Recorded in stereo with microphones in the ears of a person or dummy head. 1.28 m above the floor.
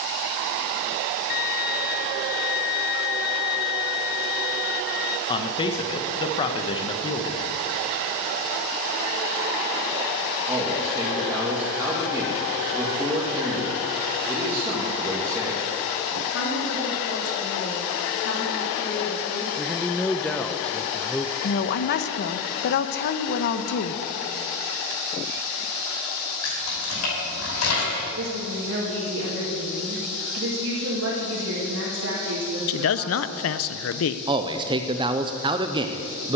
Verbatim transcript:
On the face of it, the proposition appeals. All sacred hours now begin before ending. It is sung the way said. There can be no doubt that the hope... No, I must go, but I'll tell you what I'll do. This will be no easy undertaking. It is usually much easier to match that face. She does not fasten her beak. Always take the vowels out of game.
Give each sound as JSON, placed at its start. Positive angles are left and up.
{"t": 1.3, "sound": "a violin", "side_deg": 45, "distance_m": 0.6}
{"t": 5.3, "sound": "a man speaking", "side_deg": 25, "distance_m": 0.7}
{"t": 10.5, "sound": "a man speaking", "side_deg": -15, "distance_m": 1.9}
{"t": 16.3, "sound": "a woman speaking", "side_deg": 70, "distance_m": 3.0}
{"t": 19.6, "sound": "a man speaking", "side_deg": 5, "distance_m": 0.6}
{"t": 21.4, "sound": "a woman speaking", "side_deg": 55, "distance_m": 0.8}
{"t": 26.4, "sound": "keys jangling", "side_deg": 80, "distance_m": 5.5}
{"t": 28.2, "sound": "a woman speaking", "side_deg": -60, "distance_m": 2.5}
{"t": 32.7, "sound": "a man speaking", "side_deg": 70, "distance_m": 0.6}
{"t": 34.3, "sound": "a man speaking", "side_deg": -20, "distance_m": 0.6}